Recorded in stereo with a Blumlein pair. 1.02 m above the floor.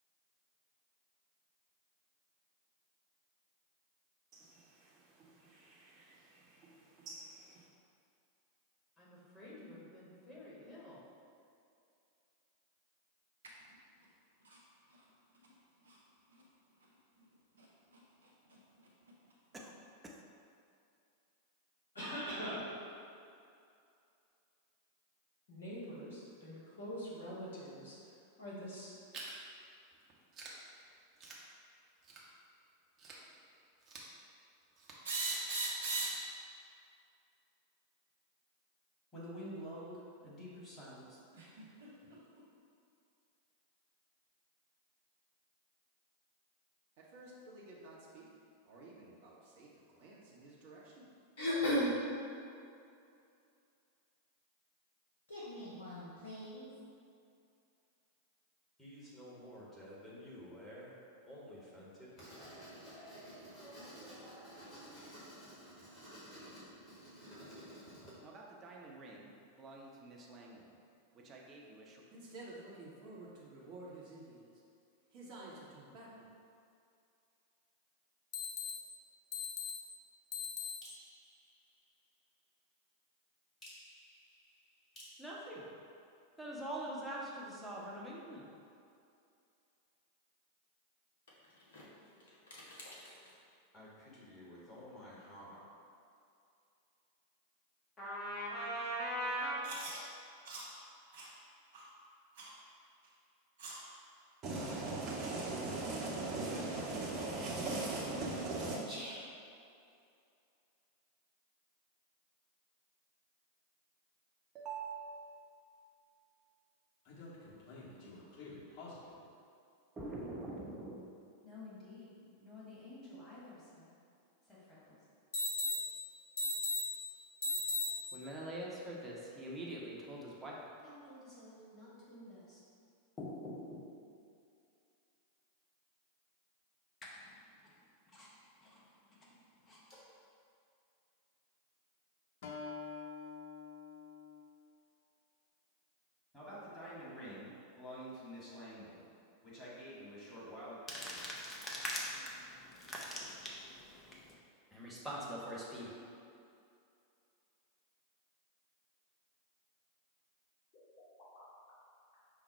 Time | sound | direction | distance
4.3 | a bird | 30° right | 0.9 m
9.0 | a woman speaking | 15° left | 1.4 m
13.4 | a squeak | 70° right | 0.6 m
19.5 | a cough | 10° right | 0.6 m
21.9 | a cough | 65° left | 1.7 m
25.5 | a woman speaking | 60° left | 1.4 m
29.1 | chewing | 30° right | 0.8 m
35.0 | a drill | 65° right | 0.9 m
39.1 | a man speaking | 20° left | 1.8 m
41.3 | a giggle | 65° right | 1.2 m
47.0 | a man speaking | 45° right | 0.8 m
51.4 | throat clearing | 50° left | 1.3 m
55.3 | a woman speaking | 65° left | 0.8 m
58.8 | a man speaking | 15° left | 1.3 m
62.2 | writing | 25° left | 1.6 m
68.2 | a man speaking | 25° right | 0.7 m
72.1 | a man speaking | 40° right | 0.8 m
78.3 | an alarm | 40° left | 0.6 m
80.8 | dripping | 20° left | 1.7 m
85.2 | a woman speaking | straight ahead | 0.9 m
91.3 | keys jangling | 60° left | 0.8 m
93.7 | a man speaking | 20° left | 1.4 m
98.0 | a trumpet | 20° left | 1.0 m
99.6 | chewing | 50° right | 1.2 m
104.4 | boiling | 35° right | 0.8 m
108.9 | whispering | 25° left | 1.8 m
114.5 | a ringtone | 30° right | 0.8 m
117.0 | a man speaking | 40° left | 1.8 m
120.0 | a splash | 15° right | 0.6 m
121.4 | a woman speaking | 15° left | 1.7 m
125.3 | an alarm | 55° left | 1.7 m
128.1 | a man speaking | 15° right | 0.9 m
130.8 | a woman speaking | 25° left | 1.8 m
133.2 | knocking | 20° left | 0.9 m
137.0 | a squeak | 25° left | 0.8 m
139.9 | a splash | 20° left | 1.4 m
142.4 | a guitar | 55° left | 0.5 m
146.3 | a man speaking | 20° left | 1.8 m
150.9 | crumpling | 15° left | 0.6 m
154.7 | a man speaking | straight ahead | 1.2 m
160.7 | a pop | 40° left | 1.8 m